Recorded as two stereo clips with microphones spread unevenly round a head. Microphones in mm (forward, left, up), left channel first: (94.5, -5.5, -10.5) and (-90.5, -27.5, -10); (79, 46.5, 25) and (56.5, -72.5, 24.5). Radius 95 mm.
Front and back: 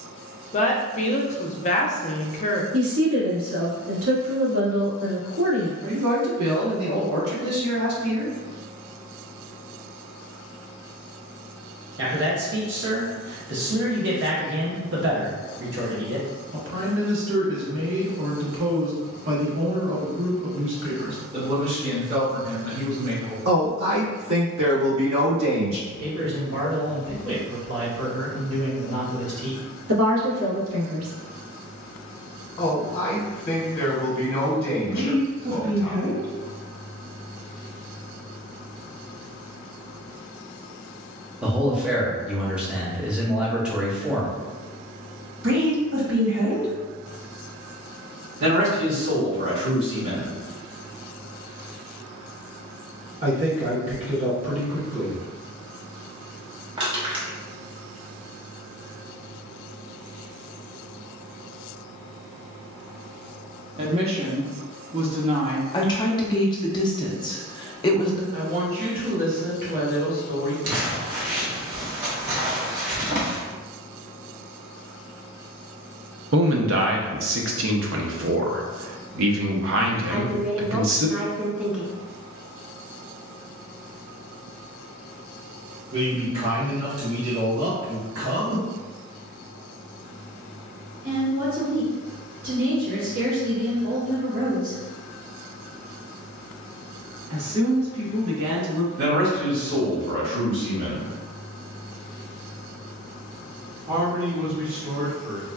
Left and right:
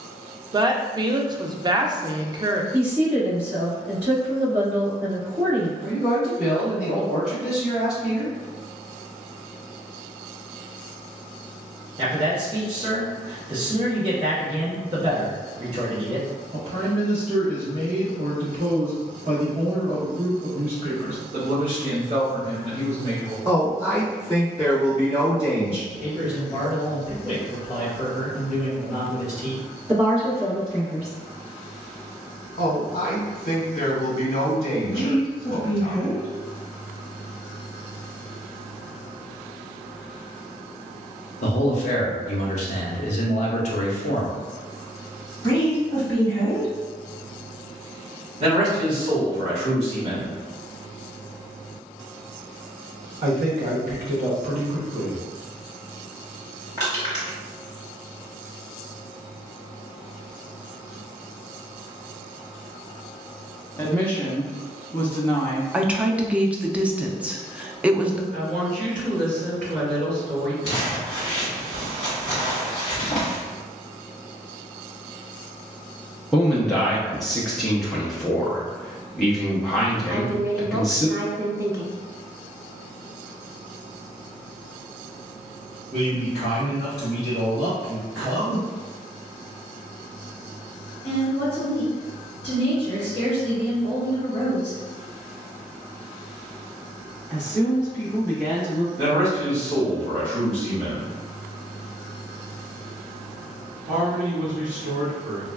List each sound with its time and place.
0.5 s a woman speaking: 45° right, 0.6 m
2.7 s a woman speaking: 160° right, 1.4 m
5.8 s a man speaking: 175° left, 1.0 m
12.0 s a man speaking: 155° right, 0.9 m
16.5 s a man speaking: 150° right, 1.1 m
21.3 s a man speaking: 130° right, 1.7 m
23.4 s a man speaking: 165° right, 1.5 m
25.9 s a man speaking: straight behind, 1.8 m
29.9 s a woman speaking: 165° right, 1.1 m
32.6 s a man speaking: 75° left, 1.1 m
34.9 s a woman speaking: 165° left, 1.7 m
41.4 s a man speaking: 100° left, 0.8 m
45.4 s a woman speaking: 160° left, 1.3 m
48.4 s a man speaking: 155° right, 2.0 m
53.2 s a man speaking: 115° right, 0.9 m
56.8 s crushing: 140° right, 1.1 m
63.8 s a woman speaking: 145° left, 0.7 m
65.7 s a woman speaking: 30° right, 0.5 m
68.3 s a woman speaking: 130° right, 1.6 m
70.6 s crumpling: 140° left, 0.9 m
76.3 s a man speaking: 170° left, 0.6 m
80.1 s a woman speaking: 95° right, 0.6 m
85.9 s a man speaking: 170° left, 1.0 m
91.0 s a woman speaking: 155° left, 1.1 m
97.3 s a woman speaking: 170° right, 1.0 m
99.0 s a man speaking: 135° right, 1.8 m
103.9 s a man speaking: 110° right, 0.8 m